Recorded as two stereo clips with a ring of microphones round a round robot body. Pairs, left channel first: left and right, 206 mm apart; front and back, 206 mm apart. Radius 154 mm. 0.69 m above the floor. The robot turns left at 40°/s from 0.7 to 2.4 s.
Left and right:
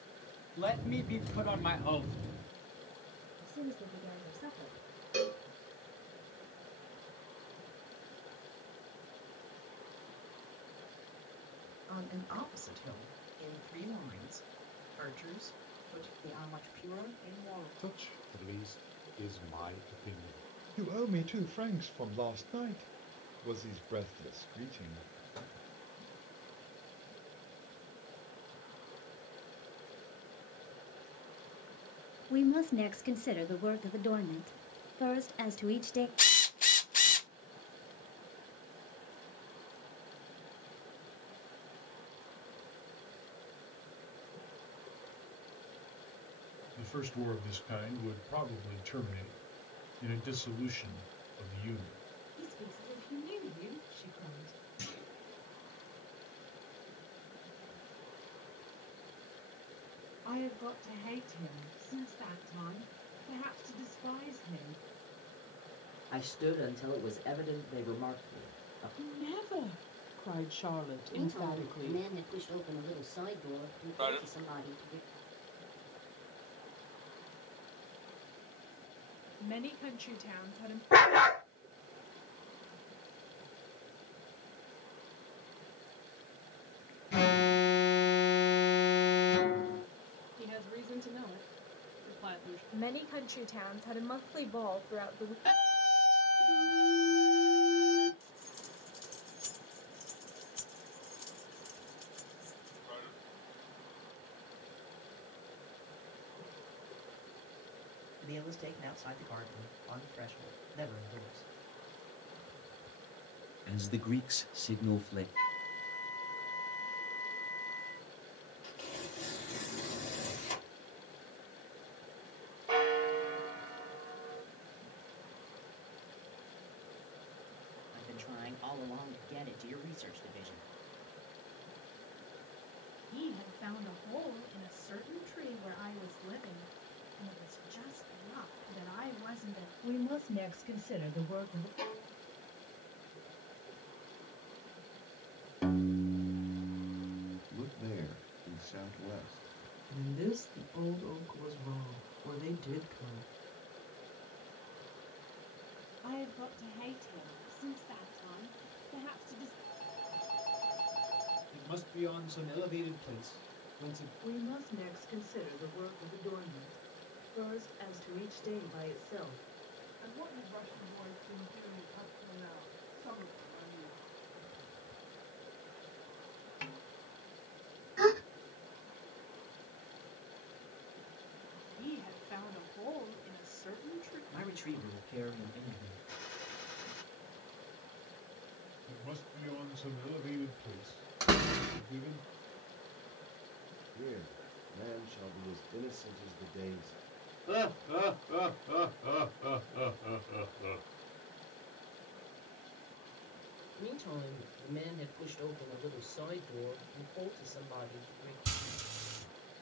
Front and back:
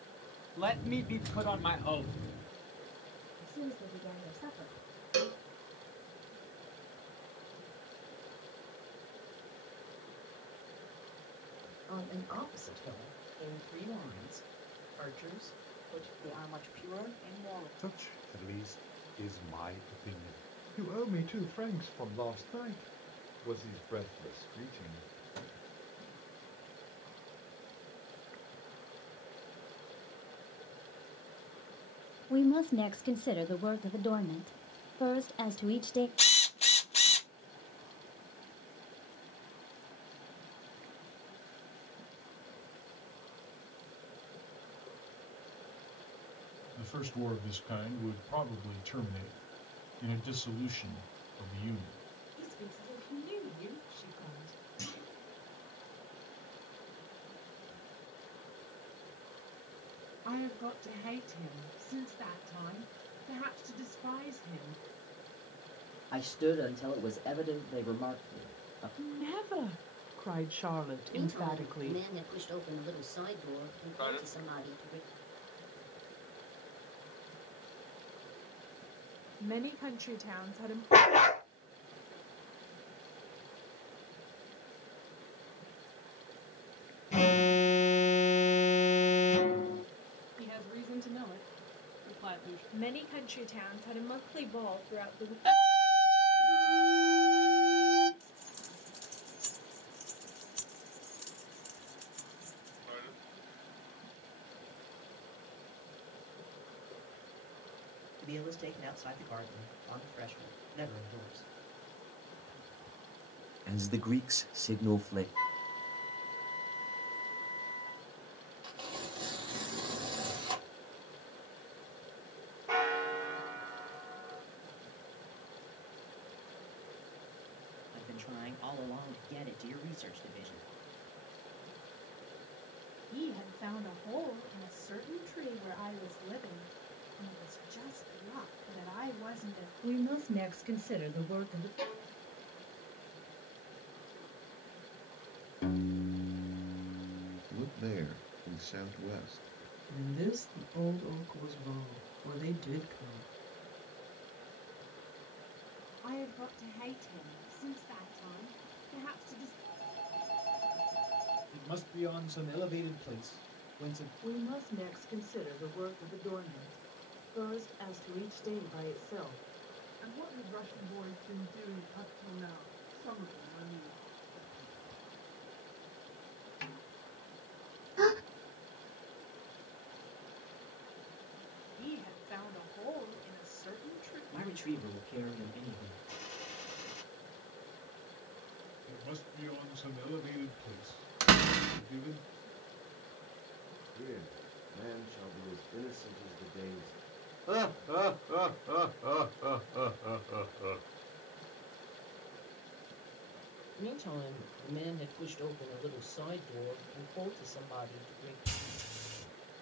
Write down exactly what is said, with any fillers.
Let me be put on my oath. As soon as they began their supper. On an opposite hill, in three lines, archers put they are much purer and more. Such, at least, is my opinion. You owe me two francs from last night, was his breathless greeting. We must next consider the work of adornment. First, as to each day. The first war of this kind would probably terminate in a dissolution of the Union. He speaks as if he knew you, she cried. I have got to hate him since that time, perhaps to despise him. I stood until it was evident they remarked me. Never! Cried Charlotte emphatically. The man had pushed open a little side door and called to somebody to be. Many country towns had important. He has reason to know it, replied Lucia. Many country towns had a monthly ball throughout the week. The meal was taken outside the garden, on threshold, never indoors. As the Greeks' signal flame. I've been trying all along to get it to your research division. He had found a hole in a certain tree where I was living. And it was just luck that I wasn't a... We must next consider the work of the... Look there, in the southwest. And in this, the old oak was wrong, for they did come. I have got to hate him since that time, perhaps to dis... It must be on some elevated place, whence it... We must next consider the work of adornment. First, as to each day by itself. And what have Russian boys been doing up till now? Some of them, I mean. He had found a hole in a certain tree. My retriever will carry him anywhere. It must be on some elevated place. Given? Here, man shall be as innocent as the days. Meantime, the man had pushed open a little side door and called to somebody to bring...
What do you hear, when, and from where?
0.6 s a man speaking: 95° left, 1.2 m; by 2.1 s 35° left, 1.2 m
3.4 s a woman speaking: 110° right, 1.5 m
5.1 s a cowbell: 155° right, 0.7 m
11.9 s a woman speaking: 115° right, 1.2 m
16.2 s a woman speaking: 85° left, 1.6 m
17.8 s a man speaking: 60° left, 0.7 m
20.8 s a man speaking: 75° right, 0.6 m
25.4 s a microwave: 155° right, 1.2 m
32.3 s a woman speaking: 60° left, 0.7 m
36.2 s a drill: 50° left, 0.6 m
46.8 s a man speaking: 60° left, 2 m
52.4 s a woman speaking: 40° left, 1.8 m
54.8 s a clunk: 70° left, 1.2 m
60.2 s a woman speaking: 160° left, 1.1 m
66.1 s a man speaking: 70° left, 1.1 m
69.0 s a woman speaking: 105° left, 0.6 m
71.1 s a woman speaking: 175° left, 1.3 m
74.0 s a man speaking: 50° right, 0.6 m
79.4 s a woman speaking: 110° left, 0.8 m
80.9 s a dog barking: 60° left, 0.9 m
87.1 s an alarm: 55° left, 0.6 m
90.4 s a woman speaking: 130° right, 0.8 m
92.7 s a woman speaking: 25° left, 0.9 m
95.5 s a scream: 130° left, 1.3 m
98.2 s keys jangling: 85° left, 2 m
102.9 s a man speaking: 150° left, 1.2 m
108.2 s a man speaking: 160° right, 1.5 m
113.7 s a man speaking: 105° left, 0.9 m
115.3 s a flute: 70° left, 1.7 m
118.6 s tearing paper: 125° left, 1.2 m
122.7 s a bell: 125° right, 1.1 m
127.9 s a man speaking: 135° right, 0.6 m
133.1 s a woman speaking: 105° left, 1.6 m
139.8 s a woman speaking: 145° left, 1.2 m
141.8 s a violin: 40° left, 1.6 m
145.6 s a piano: straight ahead, 0.6 m
147.5 s a man speaking: 165° left, 0.7 m
149.9 s a woman speaking: 175° left, 1.6 m
156.0 s a woman speaking: 35° left, 1.9 m
159.6 s a phone ringing: 40° left, 1.7 m
161.5 s a man speaking: 70° left, 2 m
164.2 s a woman speaking: 75° left, 2 m
170.0 s a woman speaking: 150° right, 1.2 m
176.6 s a snare drum: 40° left, 1.5 m
178.0 s a gasp: 115° right, 1.0 m
181.8 s a woman speaking: 45° left, 1.7 m
184.3 s a man speaking: 50° left, 1.4 m
186.1 s a gunshot: 55° left, 1.6 m
188.9 s a man speaking: straight behind, 1.4 m
191.2 s a door slam: 165° right, 0.7 m
193.9 s a man speaking: 105° right, 0.6 m
197.5 s laughter: 115° left, 1.4 m
203.8 s a woman speaking: 60° left, 1.7 m
208.4 s frying: 110° right, 0.8 m